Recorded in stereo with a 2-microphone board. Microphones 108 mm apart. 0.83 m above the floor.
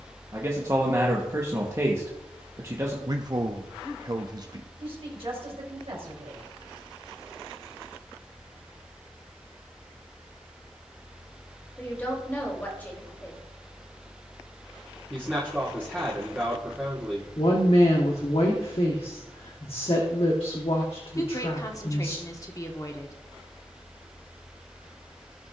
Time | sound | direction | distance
0.3 | a man speaking | 25° right (ahead or behind) | 1.3 m
3.1 | a man speaking | 40° right (ahead or behind) | 0.7 m
4.8 | a woman speaking | 60° right (ahead or behind) | 4.5 m
11.8 | a woman speaking | 20° left (ahead or behind) | 3.5 m
15.1 | a man speaking | 15° right (ahead or behind) | 1.8 m
17.4 | a woman speaking | 65° left (ahead or behind) | 1.3 m
21.2 | a woman speaking | 30° left (ahead or behind) | 1.5 m